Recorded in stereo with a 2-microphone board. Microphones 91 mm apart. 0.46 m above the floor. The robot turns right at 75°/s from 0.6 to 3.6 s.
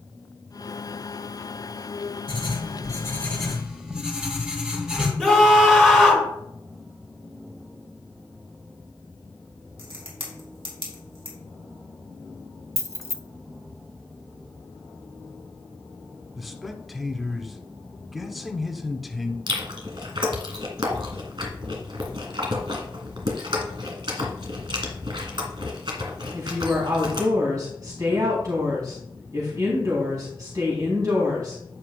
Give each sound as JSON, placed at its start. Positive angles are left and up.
{"t": 2.3, "sound": "writing", "azimuth_deg": 90, "distance_m": 4.0}
{"t": 5.2, "sound": "a scream", "side_deg": -10, "distance_m": 4.5}
{"t": 9.8, "sound": "a crack", "side_deg": -75, "distance_m": 3.0}
{"t": 12.8, "sound": "keys jangling", "side_deg": 35, "distance_m": 0.9}
{"t": 16.4, "sound": "a man speaking", "side_deg": 0, "distance_m": 1.2}
{"t": 19.5, "sound": "chewing", "side_deg": -60, "distance_m": 2.0}
{"t": 26.3, "sound": "a woman speaking", "side_deg": -40, "distance_m": 3.5}